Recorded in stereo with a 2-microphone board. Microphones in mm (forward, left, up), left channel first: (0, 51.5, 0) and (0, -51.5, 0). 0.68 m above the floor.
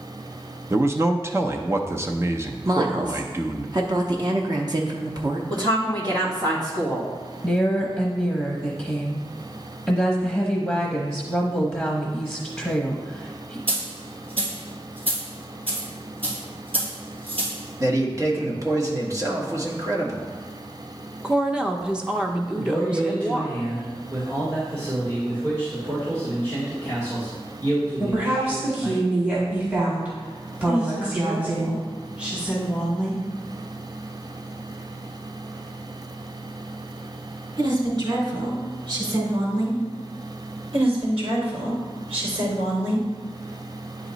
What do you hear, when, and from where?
0.7 s a man speaking: 25° right (ahead or behind), 0.6 m
2.6 s a woman speaking: 40° right (ahead or behind), 0.7 m
5.5 s a woman speaking: 40° right (ahead or behind), 1.7 m
7.4 s a woman speaking: 5° left (ahead or behind), 0.9 m
13.7 s a dropped coin: 60° right (ahead or behind), 3 m
17.8 s a man speaking: 30° right (ahead or behind), 1.3 m
21.2 s a woman speaking: 10° right (ahead or behind), 0.6 m
22.6 s a man speaking: 35° right (ahead or behind), 2 m
28.0 s a woman speaking: 15° right (ahead or behind), 2 m
30.7 s a woman speaking: 10° right (ahead or behind), 1.5 m
37.6 s a woman speaking: 50° right (ahead or behind), 2.5 m
40.7 s a woman speaking: 70° right (ahead or behind), 3 m